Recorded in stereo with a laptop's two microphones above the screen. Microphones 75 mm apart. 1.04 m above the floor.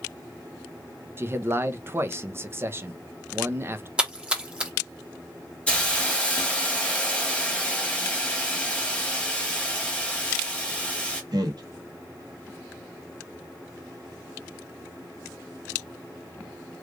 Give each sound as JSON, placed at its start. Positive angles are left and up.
{"t": 1.2, "sound": "a man speaking", "side_deg": -30, "distance_m": 0.6}
{"t": 4.0, "sound": "a splash", "side_deg": -15, "distance_m": 1.0}
{"t": 5.7, "sound": "a hiss", "side_deg": 15, "distance_m": 0.9}
{"t": 11.3, "sound": "a man speaking", "side_deg": -60, "distance_m": 0.9}